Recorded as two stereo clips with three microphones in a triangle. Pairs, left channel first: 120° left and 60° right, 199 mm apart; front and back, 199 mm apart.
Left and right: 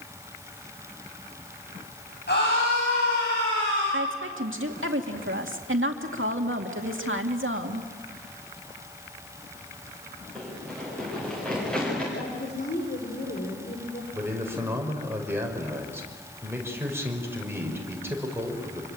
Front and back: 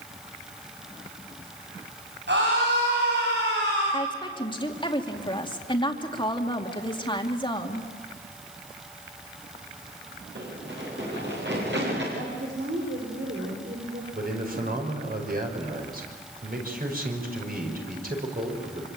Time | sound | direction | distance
2.3 | a scream | 155° left | 8.5 m
3.9 | a woman speaking | 65° right | 2 m
10.3 | running footsteps | 155° right | 9.5 m
12.2 | a woman speaking | 150° left | 4.5 m
14.1 | a man speaking | 140° right | 5 m